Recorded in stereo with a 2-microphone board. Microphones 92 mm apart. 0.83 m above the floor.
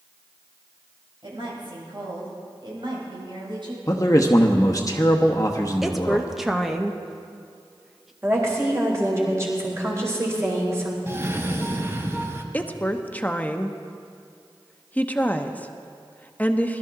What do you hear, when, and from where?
1.2 s a woman speaking: 60° right (ahead or behind), 5 m
3.9 s a man speaking: 35° left (ahead or behind), 0.9 m
5.8 s a woman speaking: 5° right (ahead or behind), 0.9 m
8.2 s a woman speaking: 30° right (ahead or behind), 3.5 m
11.1 s a cough: 30° right (ahead or behind), 1.3 m
12.5 s a woman speaking: 15° left (ahead or behind), 0.8 m